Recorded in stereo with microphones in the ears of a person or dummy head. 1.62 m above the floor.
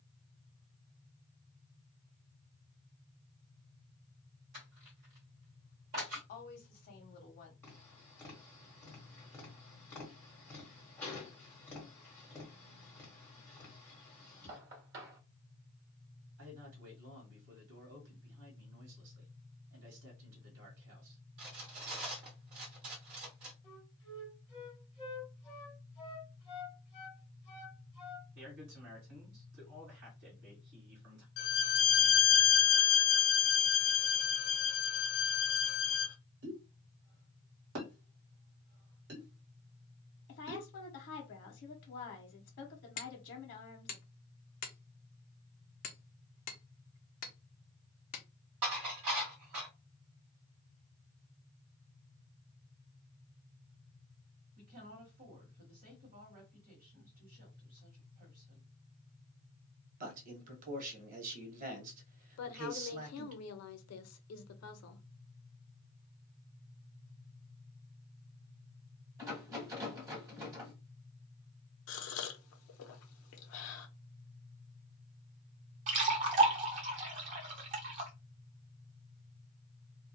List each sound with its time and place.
4.5 s crushing: 50° right (ahead or behind), 1.4 m
6.3 s a woman speaking: 40° left (ahead or behind), 0.9 m
7.6 s tapping: 10° left (ahead or behind), 1.1 m
14.5 s knocking: 50° right (ahead or behind), 1.1 m
16.4 s a man speaking: 65° right (ahead or behind), 1.2 m
21.4 s cutlery clinking: 45° right (ahead or behind), 1.1 m
23.6 s a flute: centre (ahead or behind), 1.5 m
28.4 s a man speaking: 65° right (ahead or behind), 1.4 m
31.4 s a violin: 80° left, 0.8 m
36.4 s a pop: 65° right (ahead or behind), 1.1 m
40.3 s a woman speaking: 60° left (ahead or behind), 0.7 m
43.0 s hammering: 45° left (ahead or behind), 0.5 m
48.6 s dishes clattering: 55° right (ahead or behind), 1.3 m
54.6 s a woman speaking: 45° right (ahead or behind), 1.2 m
60.0 s a man speaking: 45° right (ahead or behind), 1.0 m
62.4 s a woman speaking: 80° left, 0.7 m
69.2 s a rattle: 15° right (ahead or behind), 0.7 m
71.9 s a gasp: 75° left (ahead or behind), 0.6 m
75.9 s a splash: 35° right (ahead or behind), 0.6 m